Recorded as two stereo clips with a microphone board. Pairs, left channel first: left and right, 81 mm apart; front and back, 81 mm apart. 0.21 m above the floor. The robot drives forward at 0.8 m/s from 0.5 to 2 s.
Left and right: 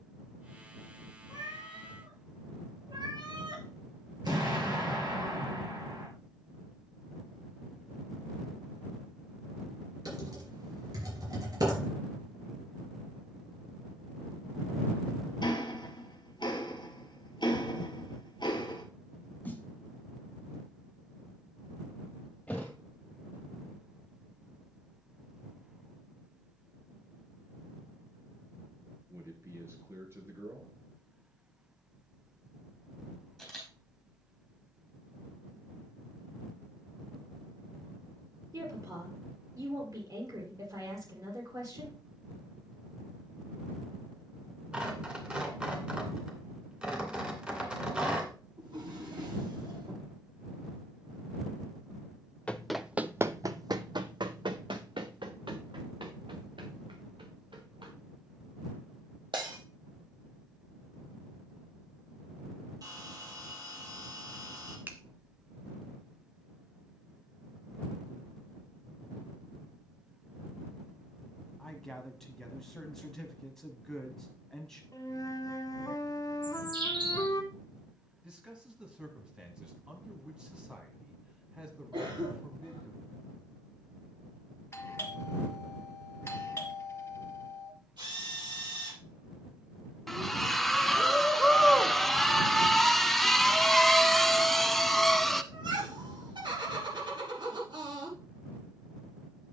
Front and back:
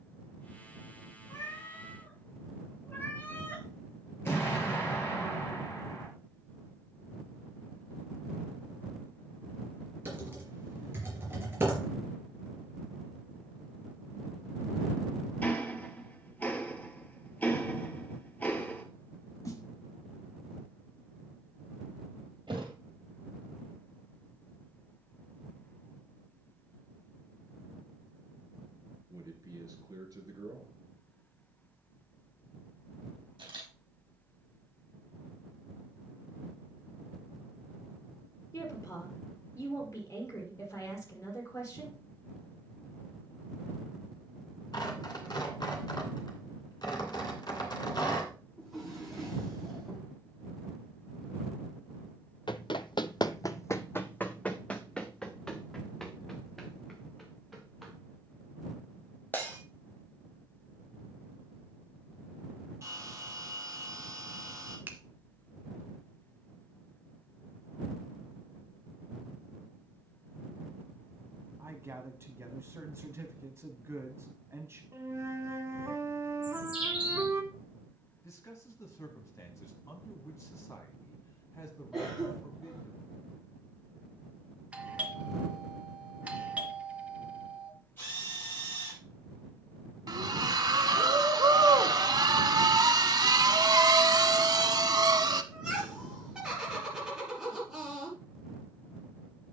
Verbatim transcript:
Would it be as clear to the girl? Dear Papa, you won't be angry if I ask another question? I gathered together certain certificates of goods and ch- discusses the circumstances under which society has the right to forbid the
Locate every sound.
1.3 s a cat meowing: 50° right, 2.0 m; by 3.6 s 65° right, 1.7 m
4.2 s an explosion: 60° right, 3.5 m
10.1 s typing on a keyboard: 120° right, 4.5 m
15.4 s ticking: 70° left, 1.3 m
19.4 s a snare drum: 30° left, 1.1 m
22.5 s a thud: 165° left, 2.5 m
29.1 s a man speaking: 145° right, 3.5 m
33.4 s a camera shutter: straight behind, 3.5 m
38.5 s a woman speaking: 55° right, 5 m
44.7 s tearing paper: 15° right, 2.5 m
48.6 s a drawer: 95° right, 6.5 m
52.5 s running footsteps: 15° left, 0.5 m; by 57.9 s 90° right, 3 m
59.3 s breaking glass: 70° right, 2.5 m
62.8 s a bell: 130° right, 3.5 m
64.9 s a finger snap: 135° right, 1.2 m
71.6 s a man speaking: 170° left, 1.1 m
74.9 s a flute: 125° left, 1.1 m
76.4 s a bird: 105° right, 7.5 m
78.2 s a man speaking: 15° right, 1.3 m
81.9 s a cough: 100° right, 7.5 m
84.7 s a doorbell: 115° left, 1.7 m
88.0 s a drill: 65° right, 5.5 m
90.1 s a splash: straight behind, 0.6 m
95.5 s laughter: 100° right, 6 m